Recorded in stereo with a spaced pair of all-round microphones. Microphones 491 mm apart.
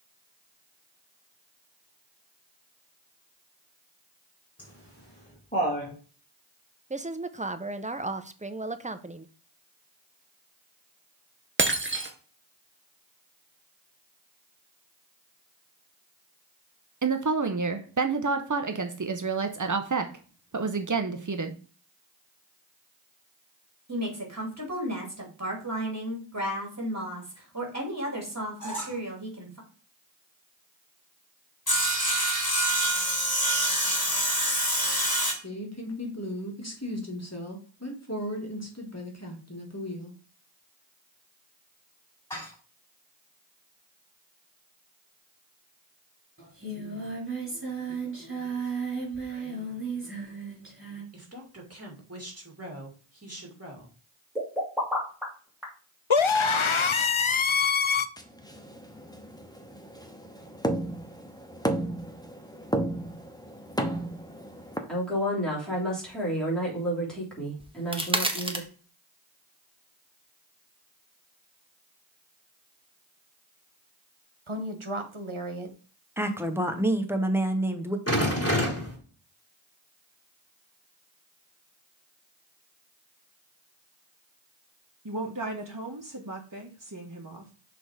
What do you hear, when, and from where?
4.6 s laughter: 30° left (ahead or behind), 1.3 m; by 5.9 s 10° left (ahead or behind), 2.5 m
6.9 s a woman speaking: 15° right (ahead or behind), 0.5 m
11.6 s breaking glass: 25° right (ahead or behind), 0.9 m
17.0 s a woman speaking: 40° right (ahead or behind), 0.6 m
23.9 s a woman speaking: 30° right (ahead or behind), 2.5 m
28.6 s a squeak: 35° left (ahead or behind), 1.9 m
31.7 s sawing: 45° left (ahead or behind), 1.8 m
35.4 s a woman speaking: 30° left (ahead or behind), 1.9 m
42.3 s dishes clattering: 5° left (ahead or behind), 4.5 m
46.4 s singing: 25° right (ahead or behind), 4 m
51.1 s a woman speaking: 30° right (ahead or behind), 2.5 m
54.4 s a pop: centre (ahead or behind), 2.5 m
56.1 s a scream: 75° left (ahead or behind), 0.7 m
58.2 s tapping: 10° left (ahead or behind), 0.8 m
64.9 s a woman speaking: centre (ahead or behind), 3 m
67.6 s a crack: 10° right (ahead or behind), 0.9 m
74.5 s a woman speaking: 75° right (ahead or behind), 1.3 m
76.2 s a woman speaking: 5° right (ahead or behind), 0.9 m
78.1 s a rattle: 30° left (ahead or behind), 1.9 m
85.0 s a woman speaking: 40° right (ahead or behind), 0.9 m